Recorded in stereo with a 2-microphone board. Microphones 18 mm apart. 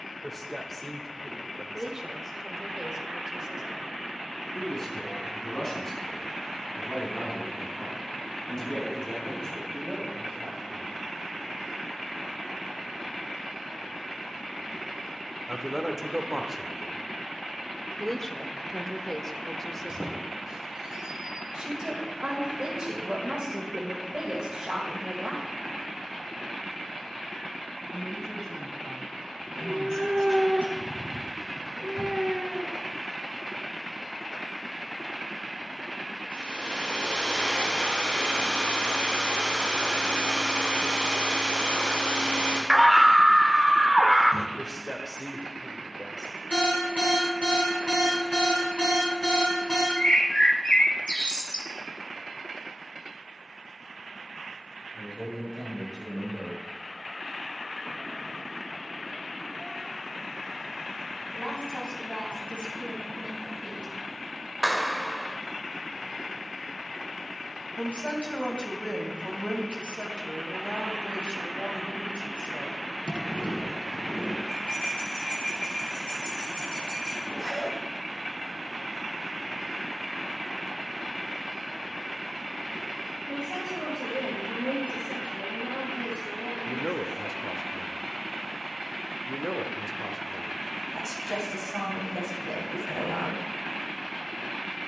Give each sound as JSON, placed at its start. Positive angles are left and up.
{"t": 0.2, "sound": "a man speaking", "side_deg": 10, "distance_m": 0.9}
{"t": 1.7, "sound": "a woman speaking", "side_deg": -30, "distance_m": 1.3}
{"t": 4.5, "sound": "a man speaking", "side_deg": 25, "distance_m": 4.0}
{"t": 9.7, "sound": "a man speaking", "side_deg": 30, "distance_m": 2.0}
{"t": 15.5, "sound": "a man speaking", "side_deg": -15, "distance_m": 0.9}
{"t": 18.0, "sound": "a woman speaking", "side_deg": 15, "distance_m": 0.8}
{"t": 19.7, "sound": "a squeak", "side_deg": -25, "distance_m": 3.5}
{"t": 21.5, "sound": "a woman speaking", "side_deg": -50, "distance_m": 2.0}
{"t": 27.8, "sound": "a woman speaking", "side_deg": 35, "distance_m": 2.0}
{"t": 29.4, "sound": "a cat meowing", "side_deg": -60, "distance_m": 2.5}
{"t": 36.3, "sound": "a hair dryer", "side_deg": 80, "distance_m": 5.5}
{"t": 42.7, "sound": "a scream", "side_deg": -10, "distance_m": 0.9}
{"t": 44.6, "sound": "a man speaking", "side_deg": 45, "distance_m": 1.2}
{"t": 46.5, "sound": "an alarm", "side_deg": 70, "distance_m": 4.5}
{"t": 50.0, "sound": "a bird", "side_deg": 50, "distance_m": 1.4}
{"t": 54.9, "sound": "a man speaking", "side_deg": 45, "distance_m": 7.0}
{"t": 61.3, "sound": "a woman speaking", "side_deg": 65, "distance_m": 3.5}
{"t": 64.6, "sound": "a clap", "side_deg": 30, "distance_m": 1.3}
{"t": 67.8, "sound": "a woman speaking", "side_deg": 65, "distance_m": 2.5}
{"t": 73.1, "sound": "a sliding door", "side_deg": -60, "distance_m": 1.1}
{"t": 74.5, "sound": "cutlery clinking", "side_deg": 55, "distance_m": 7.0}
{"t": 77.2, "sound": "a zipper", "side_deg": 85, "distance_m": 5.0}
{"t": 83.3, "sound": "a woman speaking", "side_deg": 75, "distance_m": 5.5}
{"t": 86.7, "sound": "a man speaking", "side_deg": 25, "distance_m": 0.9}
{"t": 89.3, "sound": "a man speaking", "side_deg": -25, "distance_m": 0.8}
{"t": 90.9, "sound": "a woman speaking", "side_deg": 0, "distance_m": 3.0}